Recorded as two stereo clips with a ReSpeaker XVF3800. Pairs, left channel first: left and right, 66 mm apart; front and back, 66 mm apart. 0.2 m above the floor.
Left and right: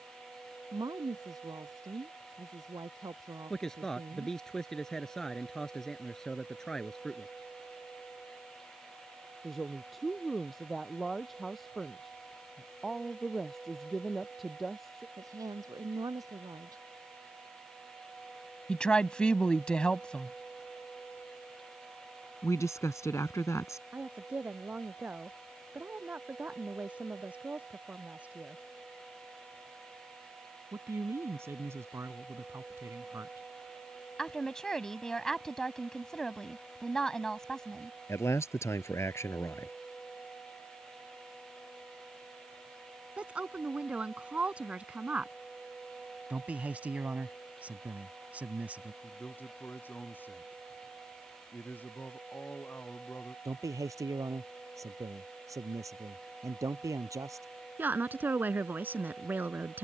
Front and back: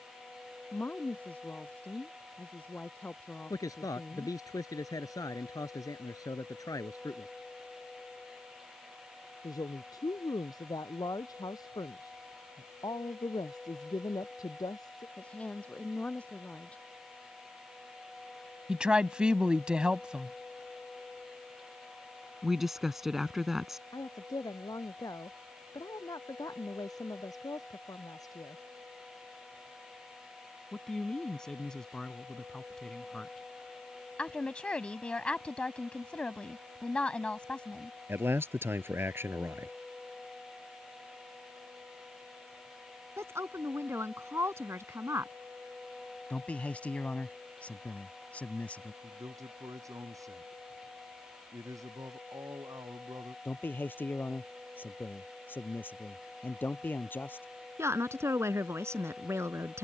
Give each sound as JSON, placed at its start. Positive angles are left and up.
{"t": 0.7, "sound": "a woman speaking", "azimuth_deg": -65}
{"t": 3.5, "sound": "a man speaking", "azimuth_deg": 5}
{"t": 9.4, "sound": "a woman speaking", "azimuth_deg": 0}
{"t": 15.2, "sound": "a woman speaking", "azimuth_deg": -70}
{"t": 18.7, "sound": "a woman speaking", "azimuth_deg": 135}
{"t": 22.4, "sound": "a woman speaking", "azimuth_deg": 95}
{"t": 23.9, "sound": "a woman speaking", "azimuth_deg": -20}
{"t": 30.7, "sound": "a man speaking", "azimuth_deg": -75}
{"t": 34.2, "sound": "a woman speaking", "azimuth_deg": 25}
{"t": 38.1, "sound": "a man speaking", "azimuth_deg": 130}
{"t": 43.2, "sound": "a woman speaking", "azimuth_deg": -155}
{"t": 46.3, "sound": "a man speaking", "azimuth_deg": -45}
{"t": 49.0, "sound": "a man speaking", "azimuth_deg": 150}
{"t": 53.5, "sound": "a man speaking", "azimuth_deg": -60}
{"t": 57.8, "sound": "a woman speaking", "azimuth_deg": -145}